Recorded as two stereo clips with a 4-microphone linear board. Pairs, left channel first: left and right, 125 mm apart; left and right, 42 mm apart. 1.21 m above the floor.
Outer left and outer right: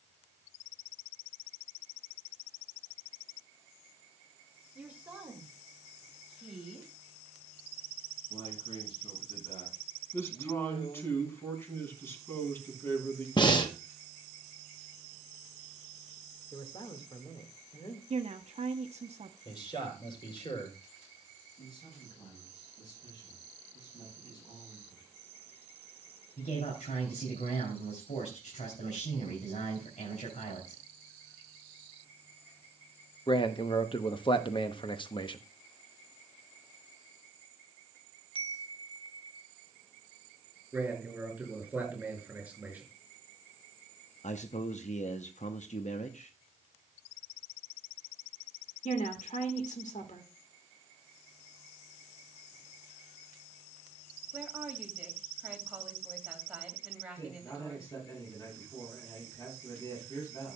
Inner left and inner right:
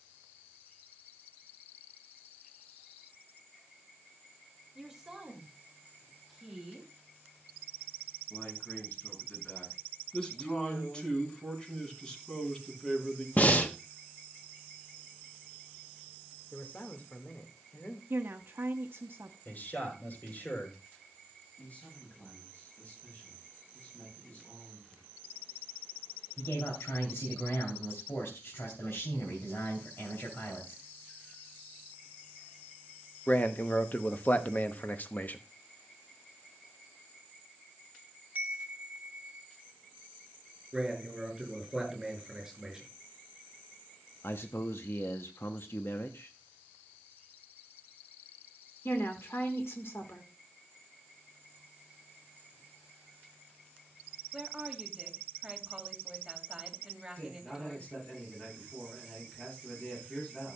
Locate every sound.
4.8 s a woman speaking: 15° right (ahead or behind), 1.9 m; by 6.9 s 5° right (ahead or behind), 3 m
8.3 s a man speaking: 45° left (ahead or behind), 6 m
10.1 s a man speaking: 20° left (ahead or behind), 3 m
13.4 s breathing: 40° left (ahead or behind), 1.0 m
16.5 s a man speaking: 40° left (ahead or behind), 1.7 m
18.1 s a woman speaking: 60° right (ahead or behind), 0.8 m
19.4 s a man speaking: 40° left (ahead or behind), 5 m
21.6 s a man speaking: 35° left (ahead or behind), 7.5 m
26.4 s a man speaking: 85° left, 3 m
33.3 s a man speaking: 40° left (ahead or behind), 0.8 m
38.4 s a chime: 40° right (ahead or behind), 1.2 m
40.7 s a man speaking: 10° right (ahead or behind), 5.5 m
44.2 s a man speaking: 70° left (ahead or behind), 0.7 m
48.9 s a woman speaking: 75° left (ahead or behind), 1.4 m
54.3 s a woman speaking: 10° right (ahead or behind), 1.9 m
57.1 s a man speaking: 30° left (ahead or behind), 8.5 m